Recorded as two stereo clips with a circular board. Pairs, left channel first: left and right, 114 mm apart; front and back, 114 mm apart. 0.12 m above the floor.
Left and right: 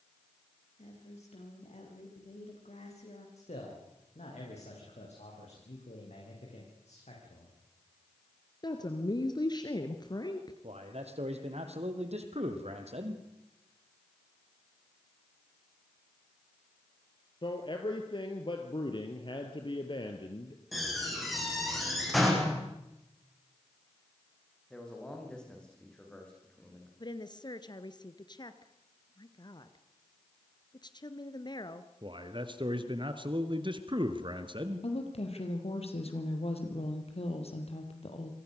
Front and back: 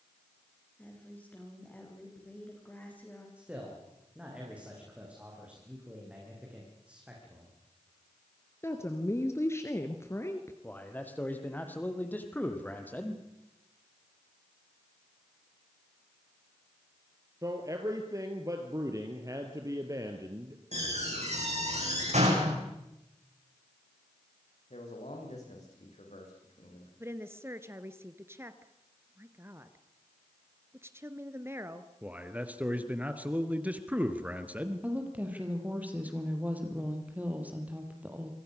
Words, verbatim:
Every stone, every blade of grass here. Still, not every such eclipse offers an equally magnificent spectacle. That's a measly shame, Frank. Why, that story's been absolutely disproved, Branson. So everything but brooding had to be abandoned. There was a long distance to be traversed between them. But in this search, I received a check. My God. Which chilled me to the marrow. Why, that story's been absolutely disproved, Rancid. I looked after the horses when there wasn't rolling pills on top of the old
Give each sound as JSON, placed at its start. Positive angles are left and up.
{"t": 0.8, "sound": "a woman speaking", "azimuth_deg": 75, "distance_m": 8.5}
{"t": 3.4, "sound": "a man speaking", "azimuth_deg": 100, "distance_m": 7.5}
{"t": 8.6, "sound": "a woman speaking", "azimuth_deg": 55, "distance_m": 1.7}
{"t": 10.6, "sound": "a man speaking", "azimuth_deg": -75, "distance_m": 4.0}
{"t": 17.4, "sound": "a man speaking", "azimuth_deg": 125, "distance_m": 2.5}
{"t": 20.7, "sound": "a door slam", "azimuth_deg": 180, "distance_m": 6.5}
{"t": 24.7, "sound": "a man speaking", "azimuth_deg": 5, "distance_m": 9.0}
{"t": 27.0, "sound": "a woman speaking", "azimuth_deg": 120, "distance_m": 1.6}
{"t": 32.0, "sound": "a man speaking", "azimuth_deg": -105, "distance_m": 2.0}
{"t": 34.8, "sound": "a woman speaking", "azimuth_deg": 105, "distance_m": 4.0}